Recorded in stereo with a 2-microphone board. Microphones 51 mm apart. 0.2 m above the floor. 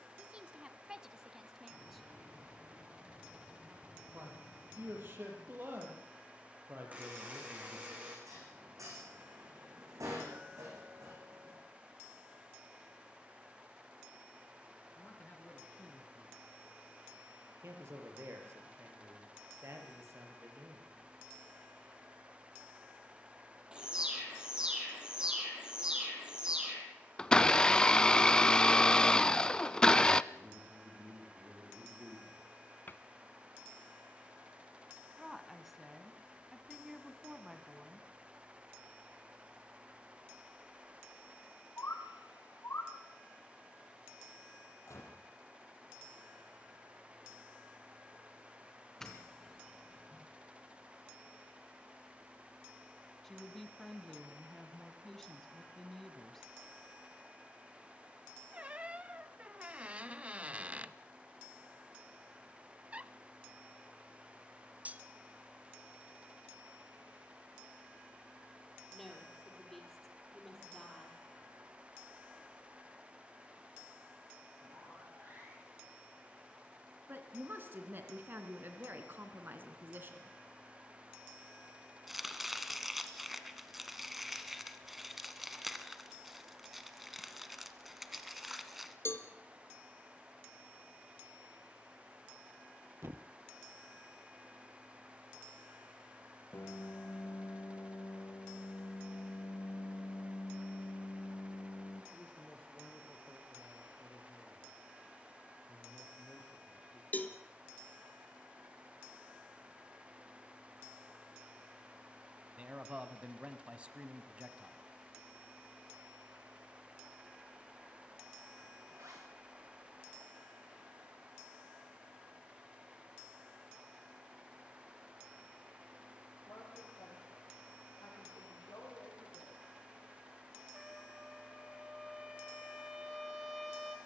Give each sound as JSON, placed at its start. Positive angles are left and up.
{"t": 0.2, "sound": "a woman speaking", "side_deg": -20, "distance_m": 1.4}
{"t": 1.7, "sound": "a hiss", "side_deg": 65, "distance_m": 7.5}
{"t": 4.1, "sound": "a man speaking", "side_deg": -40, "distance_m": 5.5}
{"t": 6.9, "sound": "a buzzer", "side_deg": -30, "distance_m": 5.5}
{"t": 8.3, "sound": "dishes clattering", "side_deg": -85, "distance_m": 8.0}
{"t": 14.9, "sound": "a man speaking", "side_deg": 40, "distance_m": 3.0}
{"t": 17.6, "sound": "a man speaking", "side_deg": -55, "distance_m": 5.0}
{"t": 23.7, "sound": "an alarm", "side_deg": -20, "distance_m": 4.5}
{"t": 27.2, "sound": "a blender", "side_deg": 20, "distance_m": 0.6}
{"t": 30.3, "sound": "a man speaking", "side_deg": -45, "distance_m": 7.5}
{"t": 32.9, "sound": "a cupboard door", "side_deg": 45, "distance_m": 0.9}
{"t": 35.2, "sound": "a woman speaking", "side_deg": -5, "distance_m": 2.0}
{"t": 41.8, "sound": "a bird", "side_deg": 55, "distance_m": 3.0}
{"t": 44.9, "sound": "a gunshot", "side_deg": 70, "distance_m": 6.0}
{"t": 49.0, "sound": "a doorbell", "side_deg": 10, "distance_m": 3.0}
{"t": 53.2, "sound": "a woman speaking", "side_deg": 10, "distance_m": 1.4}
{"t": 58.5, "sound": "a squeak", "side_deg": -25, "distance_m": 0.6}
{"t": 64.8, "sound": "cutlery clinking", "side_deg": -30, "distance_m": 0.9}
{"t": 68.9, "sound": "a woman speaking", "side_deg": 5, "distance_m": 6.0}
{"t": 74.6, "sound": "a zipper", "side_deg": -35, "distance_m": 10.0}
{"t": 77.1, "sound": "a woman speaking", "side_deg": -40, "distance_m": 2.0}
{"t": 82.1, "sound": "chopping", "side_deg": -5, "distance_m": 1.5}
{"t": 89.0, "sound": "a cowbell", "side_deg": 55, "distance_m": 1.4}
{"t": 93.0, "sound": "a thud", "side_deg": -50, "distance_m": 0.8}
{"t": 96.5, "sound": "a piano", "side_deg": 60, "distance_m": 1.3}
{"t": 102.1, "sound": "a man speaking", "side_deg": 20, "distance_m": 4.0}
{"t": 107.1, "sound": "a cowbell", "side_deg": 30, "distance_m": 1.1}
{"t": 112.6, "sound": "a man speaking", "side_deg": -25, "distance_m": 1.0}
{"t": 118.9, "sound": "a zipper", "side_deg": -85, "distance_m": 4.5}
{"t": 126.5, "sound": "a woman speaking", "side_deg": 75, "distance_m": 7.0}
{"t": 130.7, "sound": "a trumpet", "side_deg": -10, "distance_m": 5.5}